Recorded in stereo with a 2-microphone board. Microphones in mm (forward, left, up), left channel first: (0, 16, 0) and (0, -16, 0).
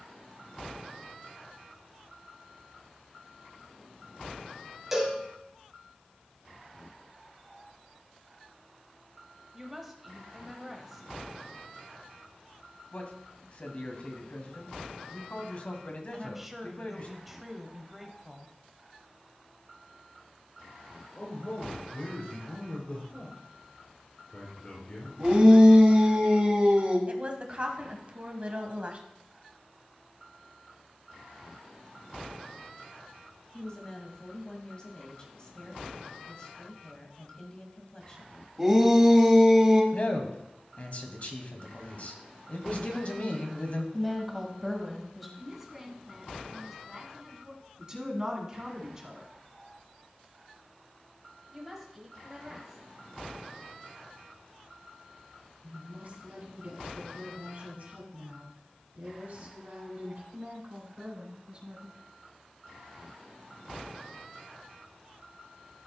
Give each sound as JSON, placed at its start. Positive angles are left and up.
{"t": 4.9, "sound": "a cowbell", "side_deg": -10, "distance_m": 1.8}
{"t": 9.5, "sound": "a woman speaking", "side_deg": -10, "distance_m": 1.2}
{"t": 12.9, "sound": "a man speaking", "side_deg": 45, "distance_m": 1.4}
{"t": 16.1, "sound": "a woman speaking", "side_deg": -10, "distance_m": 1.0}
{"t": 21.1, "sound": "a man speaking", "side_deg": 35, "distance_m": 3.5}
{"t": 25.2, "sound": "a shout", "side_deg": -35, "distance_m": 1.7}
{"t": 27.1, "sound": "a woman speaking", "side_deg": -40, "distance_m": 1.2}
{"t": 33.5, "sound": "a woman speaking", "side_deg": 25, "distance_m": 1.6}
{"t": 38.6, "sound": "a shout", "side_deg": -10, "distance_m": 1.6}
{"t": 39.9, "sound": "a man speaking", "side_deg": 45, "distance_m": 1.3}
{"t": 43.9, "sound": "a woman speaking", "side_deg": -5, "distance_m": 1.7}
{"t": 45.4, "sound": "a woman speaking", "side_deg": -10, "distance_m": 2.0}
{"t": 47.8, "sound": "a woman speaking", "side_deg": -25, "distance_m": 1.8}
{"t": 51.5, "sound": "a woman speaking", "side_deg": -10, "distance_m": 1.3}
{"t": 55.6, "sound": "a woman speaking", "side_deg": -60, "distance_m": 2.5}
{"t": 60.3, "sound": "a woman speaking", "side_deg": -40, "distance_m": 3.0}